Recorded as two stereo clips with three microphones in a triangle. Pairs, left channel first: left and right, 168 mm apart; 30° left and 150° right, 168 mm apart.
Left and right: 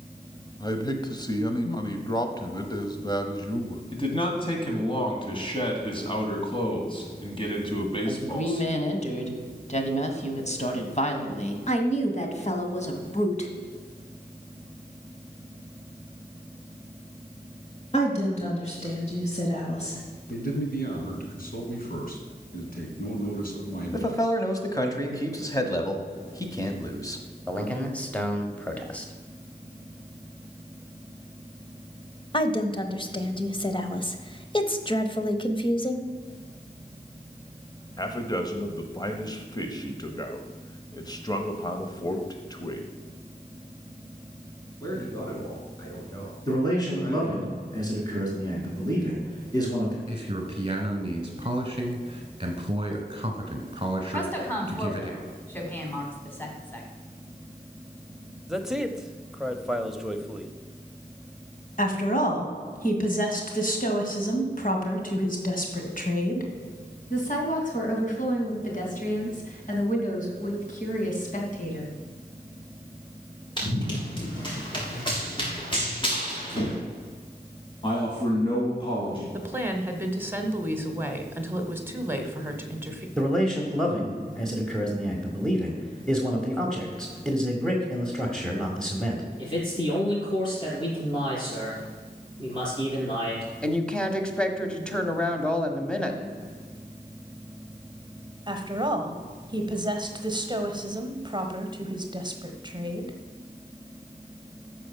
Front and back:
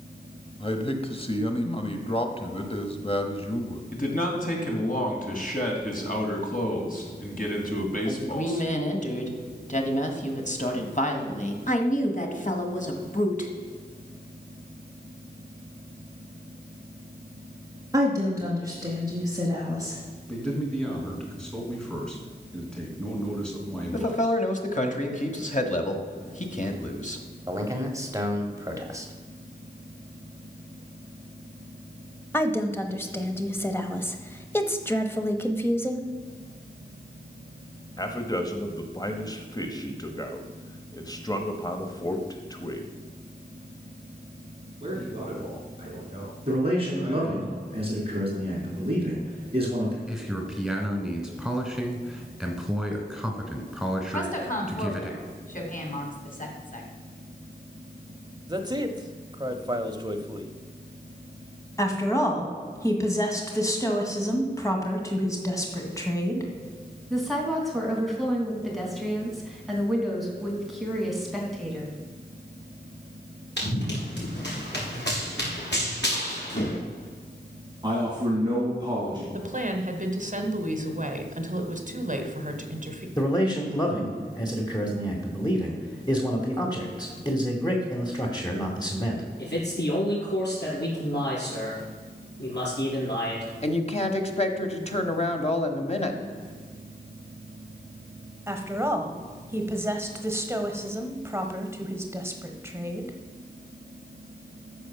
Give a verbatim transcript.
I'd hate to see any money dropped in it as bad as you would. It did not take him long to shed his outer clothes and get into a baseball suit. The green man entered. Daddy Matthew had started violently. I knew that fellow was a brute. I don't understand you, said Alice. They did me the honor to consult me first and to take no notice of my... If a feller knows the country and keeps his head level, he can't lose. The Lincoln Stone protest. I don't understand you, said Alice. It's dreadfully confusing. Half a dozen of the finest fish he took out and strung upon a forked twig. Where he got it all, I don't know. The relation of loving, as it occurs in the act of believing, is one of the... If your piano needs polishing, employ a competent polisher to give it a... Chopin marks the second second. That's it, cried Phyllis joyfully. After all, he possessed the stoicism proper to his desperate trade. The sidewalks were overflowing with pedestrians, and the windows with curious spectators. I offer no apology. The plan had been to send Louise away until it was too late for her to interfere. The relation loving, as it occurs in the act of believing, is one of the objects. It is a brick in the structure, not the cement. If it's the only course that we can lie, sir, we must even lie it. And you can't expect her to turn around all in a minute. After all, he possessed the stoicism proper to his desperate trade.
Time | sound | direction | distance
0.6 | a man speaking | 45° left | 1.1 m
3.9 | a man speaking | 40° left | 2.5 m
8.1 | a woman speaking | 55° left | 1.6 m
11.7 | a woman speaking | 55° left | 1.6 m
17.9 | a woman speaking | 140° left | 4.5 m
20.3 | a man speaking | 115° left | 3 m
23.9 | a man speaking | 30° left | 1.5 m
27.5 | a man speaking | 165° left | 1.5 m
32.3 | a woman speaking | 90° left | 1.0 m
38.0 | a man speaking | 60° left | 1.0 m
44.8 | a man speaking | 160° left | 3 m
46.5 | a man speaking | 155° left | 4 m
50.1 | a man speaking | 60° right | 1.4 m
54.1 | a woman speaking | 15° left | 2.5 m
58.5 | a man speaking | 175° right | 0.9 m
61.8 | a woman speaking | 95° left | 2 m
67.1 | a woman speaking | 120° left | 3 m
73.6 | running footsteps | 30° left | 5 m
77.8 | a man speaking | 150° left | 2 m
79.3 | a woman speaking | 165° right | 1.5 m
83.2 | a man speaking | 10° left | 1.6 m
89.4 | a man speaking | 30° left | 5 m
93.6 | a woman speaking | 10° left | 1.2 m
98.5 | a woman speaking | 95° right | 1.2 m